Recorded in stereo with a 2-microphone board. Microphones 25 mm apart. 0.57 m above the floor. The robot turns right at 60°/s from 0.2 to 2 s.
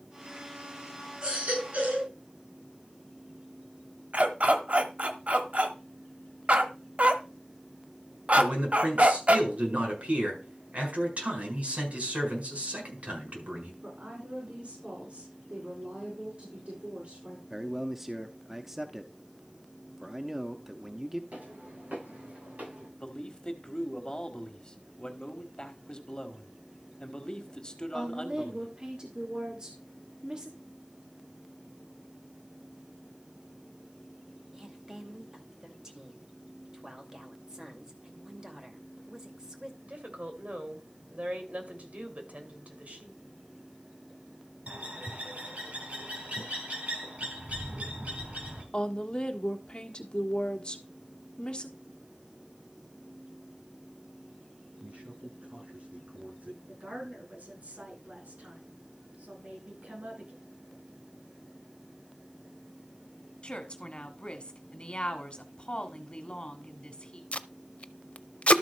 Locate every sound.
1.2 s a baby crying: 145° right, 5 m; by 2.1 s 95° right, 5 m
4.1 s a dog barking: 60° right (ahead or behind), 1.2 m
8.4 s a man speaking: 65° right (ahead or behind), 5 m
13.8 s a woman speaking: 55° right (ahead or behind), 5.5 m
17.5 s a man speaking: 10° right (ahead or behind), 0.8 m
21.3 s footsteps: 80° right, 9.5 m; by 22.9 s 70° right (ahead or behind), 7.5 m
23.0 s a man speaking: 30° left (ahead or behind), 1.4 m
27.9 s a woman speaking: 30° right (ahead or behind), 1.9 m
34.5 s a woman speaking: 25° right (ahead or behind), 2 m
39.8 s a woman speaking: 65° right (ahead or behind), 2.5 m
44.7 s a bird: 60° right (ahead or behind), 3 m
48.7 s a woman speaking: 40° left (ahead or behind), 1.4 m
54.8 s a man speaking: 85° right, 7.5 m
56.7 s a woman speaking: 85° right, 7.5 m
63.4 s a woman speaking: 40° left (ahead or behind), 1.6 m
67.3 s tape being pulled: 60° left (ahead or behind), 0.5 m